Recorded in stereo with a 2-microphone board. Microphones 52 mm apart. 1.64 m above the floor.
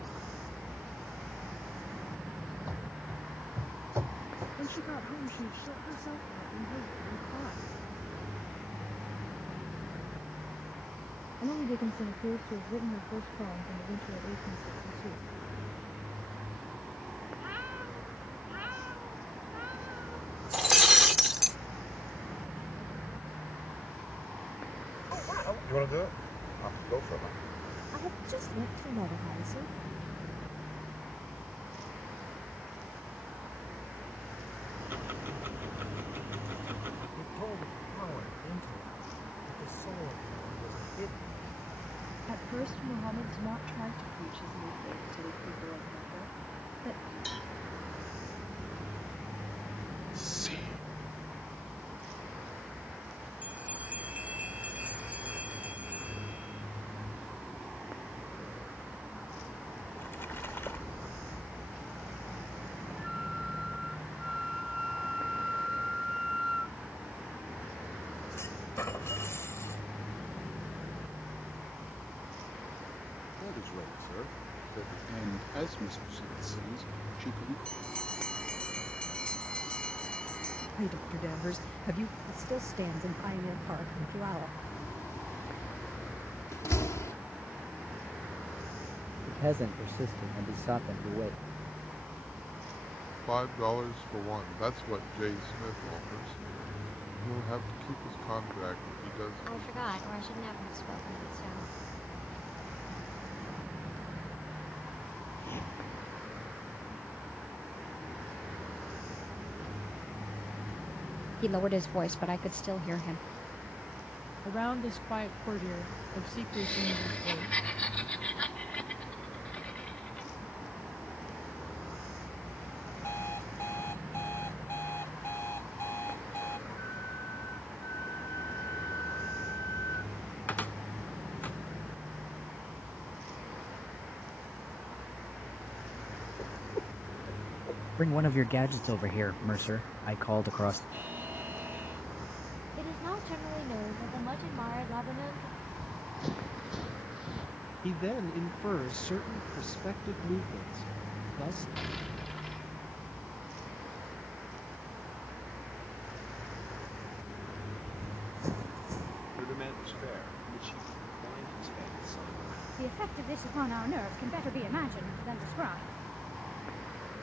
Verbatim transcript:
When she got home, she shut herself up in her room and cried. Emily Dickinson appears to have written her first poems in the winter of eighteen sixty-two. You want to do it? I'll go for it. I have just left your letter, Harrison. It told of power and intellect, but the soul of man was hidden. At first, Muhammad did not try to preach his new faith to the people of Mecca, but... See. That is right, sir. And as Mister Smith sees, she couldn't... Hey, Doctor Danvers, have you... It still stands in Pioneer Park in Puyallup. The peasant persisted and besought them to wait. Five dollars for one. That's what Jay Smith offers. He'll have to keep his contract if he does... I forgot, or I should never have spoken of it so. He lowered his voice, but I could still hear him. Around this quiet courtier of secrecy and decay, Bring one of your gadgets over here, Mercer, I called across. It is now generally known that the much-admired Lebanon... He then infers certain prospective movements, thus... Your demand was fair, which he declined to expand the sign. The effect of this upon our nerves can better be imagined than described.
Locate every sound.
2.7 s running footsteps: 35° right (ahead or behind); by 4.5 s 65° right (ahead or behind)
4.6 s a woman speaking: 60° left (ahead or behind)
11.4 s a woman speaking: 45° left (ahead or behind)
17.4 s a cat meowing: 35° right (ahead or behind)
20.5 s breaking glass: 10° right (ahead or behind)
25.1 s a bicycle bell: 70° left (ahead or behind)
27.9 s a woman speaking: 75° right (ahead or behind)
34.8 s ticking: 45° right (ahead or behind)
37.2 s a man speaking: 50° left (ahead or behind)
42.3 s a woman speaking: 20° right (ahead or behind)
47.2 s a cowbell: centre (ahead or behind)
50.1 s whispering: 10° right (ahead or behind)
53.4 s a bell: 30° right (ahead or behind)
59.9 s a splash: 50° left (ahead or behind)
63.0 s a flute: 5° right (ahead or behind)
68.4 s a clunk: 60° left (ahead or behind)
73.4 s a man speaking: 60° left (ahead or behind)
75.1 s a man speaking: 5° right (ahead or behind)
77.7 s a bell: 20° left (ahead or behind)
80.8 s a woman speaking: 20° left (ahead or behind)
82.3 s a woman speaking: 75° right (ahead or behind)
84.6 s a door slam: 80° left
89.3 s a man speaking: 50° right (ahead or behind)
93.3 s a man speaking: 15° left (ahead or behind)
99.5 s a woman speaking: 20° left (ahead or behind)
105.3 s a whoosh: 50° left (ahead or behind)
111.4 s a woman speaking: 25° left (ahead or behind)
114.5 s a woman speaking: 15° left (ahead or behind)
116.5 s laughter: 25° left (ahead or behind)
123.0 s an alarm clock: 55° left (ahead or behind)
126.7 s a flute: 70° left (ahead or behind)
130.5 s a cupboard door: 35° left (ahead or behind)
136.4 s a whoosh: 85° left
138.0 s a man speaking: 55° left (ahead or behind)
140.9 s a buzzer: 45° right (ahead or behind)
142.8 s a woman speaking: 40° right (ahead or behind)
145.6 s running footsteps: centre (ahead or behind); by 147.6 s 25° right (ahead or behind)
147.8 s a man speaking: 20° left (ahead or behind)
151.8 s an explosion: 5° left (ahead or behind)
157.8 s running footsteps: 65° right (ahead or behind); by 159.2 s 70° right (ahead or behind)
159.4 s a man speaking: 25° right (ahead or behind)
162.8 s a woman speaking: 45° right (ahead or behind)